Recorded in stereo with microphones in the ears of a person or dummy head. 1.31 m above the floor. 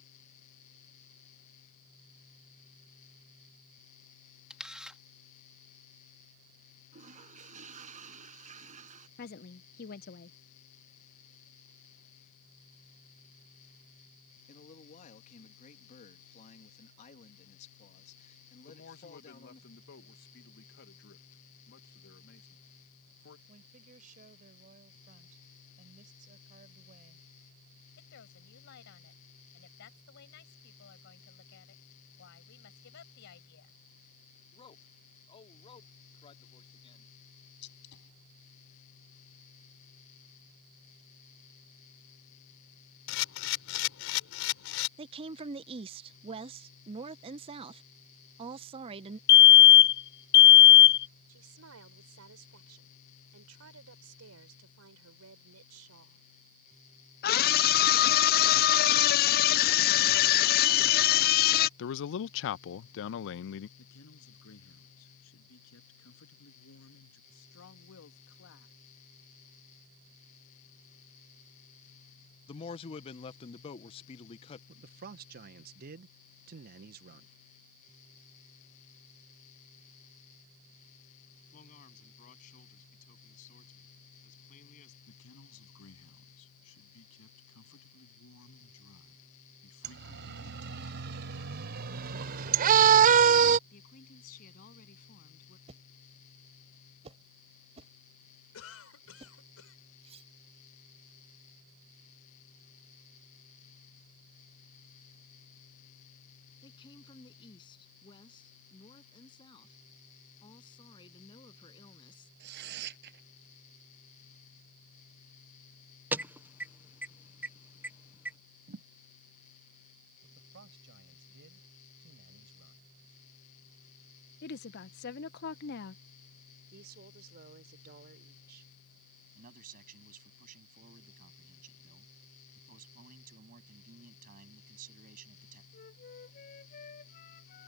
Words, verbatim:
Presently, he went away. In a little while came a great bird, flying with an island in its claws, and let it fall down. The Moors who had been left in the boat were speedily cut adrift, much to their amazement. For when figures show their royal front, and mists are carved away, it throws a new light on it. And if that's the way nice people are going to look at it, why, we must give up the idea. Rope! Oh, rope! Cried the voice again. They came from the east, west, north, and south, all sorry to... She smiled with satisfaction and trotted upstairs to find her red knit shawl. There was a little chapel down a lane leading... The kennels of greyhounds should be kept comfortably warm and strong wills clash. The Moors who had been left in the boat were speedily cut. What the frost giants did to Nanny's Run. Long arms and broad shoulders betokened swordsmen, as plainly as the kennels of greyhounds should be kept comfortably warm and dry, and frequently. The acquaintance she had already formed were. They came from the east, west, north, and south, all sorry to know of her illness. What the frost giants did to Nanny's Run. It is about seven o'clock now. These sold as low as a dollar each. Another section was for pushing forward the comprehension bill, and postponing to a more convenient time the consideration of the text.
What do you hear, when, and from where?
4.5 s a camera shutter: centre (ahead or behind)
6.9 s a toilet flushing: 40° right (ahead or behind)
9.2 s a woman speaking: 50° left (ahead or behind)
14.5 s a man speaking: 40° left (ahead or behind)
18.7 s a man speaking: 60° left (ahead or behind)
23.5 s a woman speaking: 45° right (ahead or behind)
28.0 s a woman speaking: 65° left (ahead or behind)
34.5 s a man speaking: 35° left (ahead or behind)
37.6 s a gunshot: 60° left (ahead or behind)
43.1 s a camera shutter: 75° left (ahead or behind)
45.0 s a woman speaking: 30° right (ahead or behind)
49.3 s a fire alarm: 45° left (ahead or behind)
51.3 s a woman speaking: 85° right
57.2 s a scream: 45° left (ahead or behind)
61.8 s a man speaking: 65° left (ahead or behind)
63.8 s a man speaking: 80° left
67.3 s a woman speaking: 70° left (ahead or behind)
72.5 s a man speaking: 30° left (ahead or behind)
74.7 s a man speaking: 50° right (ahead or behind)
81.5 s a man speaking: 45° left (ahead or behind)
85.1 s a man speaking: 80° left
89.8 s a siren: 60° right (ahead or behind); by 93.6 s 45° right (ahead or behind)
93.7 s a woman speaking: 50° left (ahead or behind)
95.7 s a whoosh: 35° right (ahead or behind)
98.5 s a cough: 85° left
100.0 s cutlery clinking: 35° right (ahead or behind)
106.6 s a woman speaking: 30° left (ahead or behind)
112.4 s tearing paper: 60° right (ahead or behind)
116.1 s an alarm: 10° right (ahead or behind)
118.7 s a thud: 55° right (ahead or behind)
120.2 s a man speaking: 65° right (ahead or behind)
124.4 s a woman speaking: 55° left (ahead or behind)
126.7 s a woman speaking: 55° right (ahead or behind)
129.3 s a man speaking: 50° right (ahead or behind)
135.7 s a flute: 50° left (ahead or behind)